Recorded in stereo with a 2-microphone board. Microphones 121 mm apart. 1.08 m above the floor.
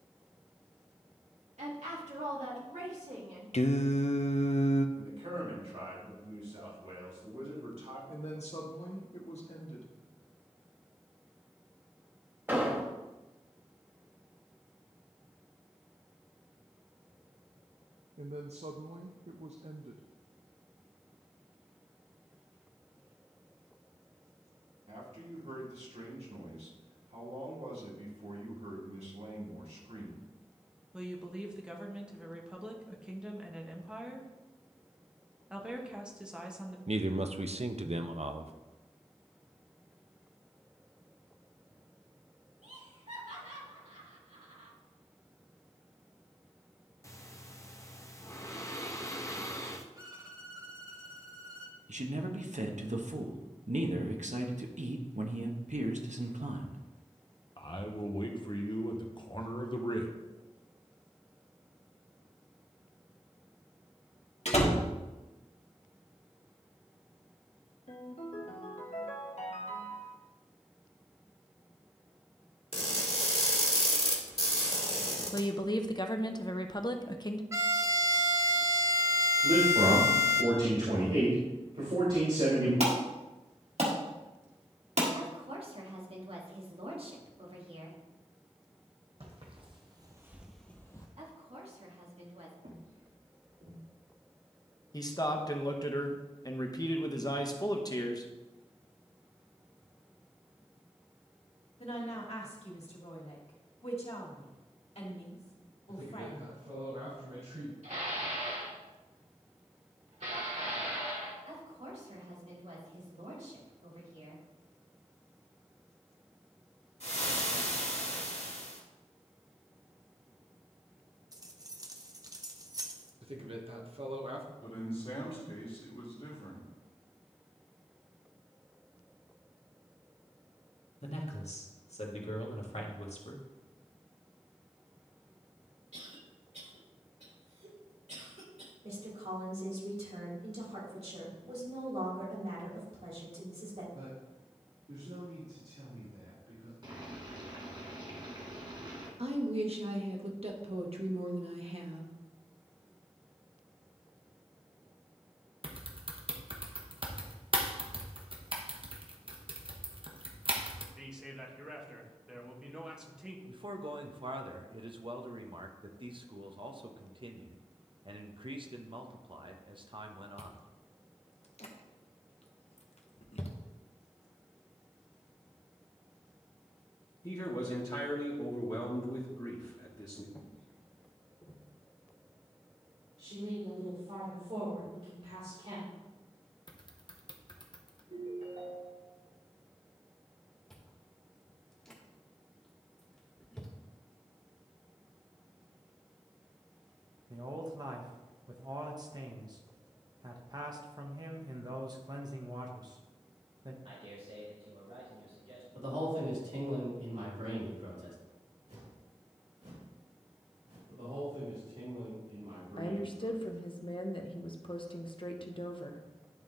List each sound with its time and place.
1.6 s a woman speaking: 70° right (ahead or behind), 2.5 m
3.5 s singing: 65° left (ahead or behind), 0.5 m
5.0 s a man speaking: 60° right (ahead or behind), 3 m
8.1 s a woman speaking: 65° left (ahead or behind), 1.8 m
12.5 s an explosion: 15° right (ahead or behind), 0.9 m
18.2 s a woman speaking: 60° right (ahead or behind), 0.5 m
24.9 s a man speaking: 60° right (ahead or behind), 2 m
30.9 s a woman speaking: 10° right (ahead or behind), 1.1 m
36.9 s a man speaking: 60° right (ahead or behind), 0.6 m
42.6 s laughter: 80° right, 3 m
47.0 s breathing: 25° left (ahead or behind), 0.6 m
50.0 s a violin: 35° right (ahead or behind), 1.7 m
51.9 s a man speaking: 80° right, 1.0 m
57.6 s a man speaking: 40° left (ahead or behind), 0.9 m
64.5 s a door slam: 65° left (ahead or behind), 1.2 m
67.9 s a ringtone: 65° left (ahead or behind), 1.3 m
72.7 s crushing: 55° left (ahead or behind), 1.7 m
75.3 s a woman speaking: 35° left (ahead or behind), 0.6 m
77.5 s a violin: 25° right (ahead or behind), 0.6 m
79.4 s a man speaking: 60° right (ahead or behind), 2.5 m
82.8 s an alarm: 65° right (ahead or behind), 1.8 m
85.2 s a woman speaking: 50° right (ahead or behind), 1.7 m
89.2 s footsteps: 50° right (ahead or behind), 2 m; by 91.1 s 30° left (ahead or behind), 1.4 m
91.2 s a woman speaking: 60° right (ahead or behind), 2 m
92.6 s footsteps: 70° right (ahead or behind), 3 m; by 93.8 s 75° right (ahead or behind), 4.5 m
94.9 s a man speaking: 30° left (ahead or behind), 0.9 m
101.8 s a woman speaking: 60° left (ahead or behind), 2 m
105.9 s a man speaking: 60° right (ahead or behind), 3.5 m
107.8 s dishes clattering: 70° right (ahead or behind), 2 m
111.5 s a woman speaking: 80° right, 4 m
117.0 s frying: 70° left (ahead or behind), 2.0 m
121.3 s keys jangling: 30° right (ahead or behind), 0.8 m
123.2 s a man speaking: 50° right (ahead or behind), 1.2 m
124.6 s a man speaking: 50° left (ahead or behind), 2 m
131.0 s a man speaking: 65° left (ahead or behind), 1.4 m
135.9 s a cough: 75° right (ahead or behind), 3.5 m
138.8 s a woman speaking: 60° right (ahead or behind), 3 m
143.9 s a man speaking: 75° right (ahead or behind), 3 m
146.8 s boiling: 40° right (ahead or behind), 2 m
149.2 s a woman speaking: 55° right (ahead or behind), 1.1 m
155.6 s typing on a keyboard: 50° right (ahead or behind), 0.9 m
161.0 s a man speaking: 5° right (ahead or behind), 1.1 m
163.5 s a man speaking: 45° right (ahead or behind), 0.8 m
170.4 s chewing: 60° left (ahead or behind), 0.9 m
177.2 s a man speaking: 30° left (ahead or behind), 1.2 m
180.3 s footsteps: 10° left (ahead or behind), 2 m; by 181.6 s 25° left (ahead or behind), 2 m
183.2 s a woman speaking: 65° right (ahead or behind), 3.5 m
186.7 s typing on a keyboard: 35° left (ahead or behind), 0.8 m
188.1 s a ringtone: 85° right, 2.5 m
190.7 s chewing: 5° left (ahead or behind), 1.7 m
197.3 s a man speaking: 35° right (ahead or behind), 0.9 m
203.8 s a man speaking: 50° right (ahead or behind), 3 m
205.8 s a man speaking: 80° right, 3.5 m
208.7 s a whoosh: 85° right, 3 m
210.9 s a man speaking: 80° right, 4 m
212.8 s a woman speaking: 45° left (ahead or behind), 0.9 m